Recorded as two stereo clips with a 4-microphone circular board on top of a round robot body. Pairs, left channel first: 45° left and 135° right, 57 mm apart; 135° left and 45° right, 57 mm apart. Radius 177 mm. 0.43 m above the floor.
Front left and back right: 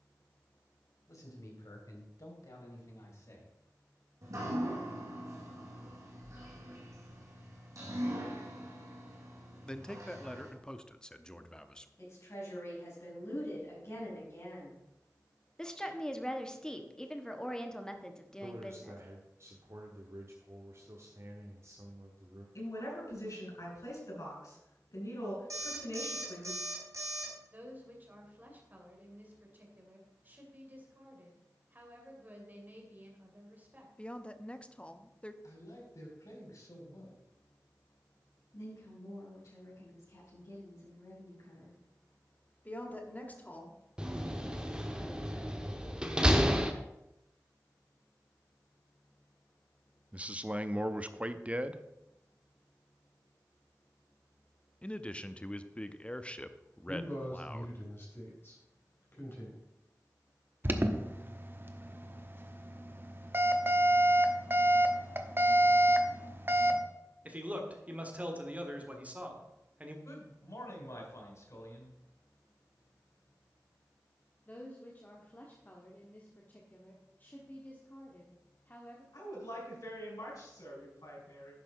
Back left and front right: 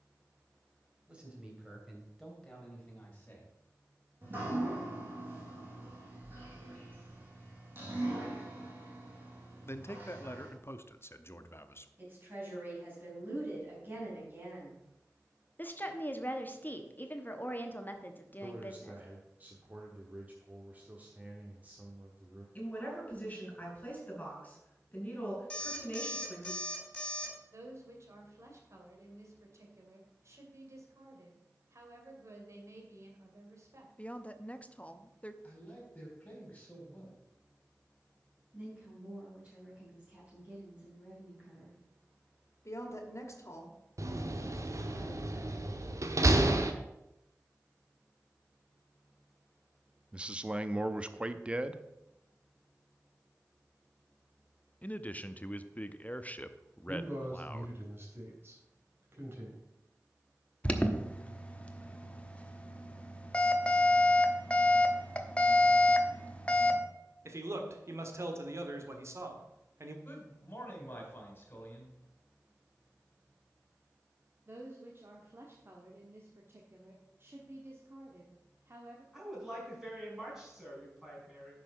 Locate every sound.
1.1 s a man speaking: 25° left, 3 m; by 3.5 s 70° left, 3.5 m
4.2 s dripping: 100° right, 4.5 m
9.7 s a man speaking: 120° left, 0.9 m
12.0 s a woman speaking: 5° left, 5 m
15.6 s a woman speaking: 115° left, 1.5 m
18.4 s a man speaking: 105° right, 1.5 m
22.6 s a woman speaking: 70° left, 5.5 m
25.5 s an alarm clock: 155° right, 3 m
27.5 s a woman speaking: 75° right, 2.5 m
34.0 s a woman speaking: 95° left, 0.9 m
35.4 s a man speaking: 65° left, 5 m
38.5 s a woman speaking: 20° left, 4.5 m
42.6 s a woman speaking: 105° left, 1.9 m
44.0 s a door slam: 60° right, 1.2 m
50.1 s a man speaking: 95° right, 0.8 m
54.8 s a man speaking: 100° left, 0.8 m
56.9 s a man speaking: straight ahead, 3.5 m
60.6 s an alarm: 165° right, 1.2 m
67.2 s a man speaking: 70° right, 1.8 m
70.0 s a man speaking: 80° left, 3 m
74.5 s a woman speaking: 10° right, 1.5 m
79.1 s a woman speaking: 35° left, 5 m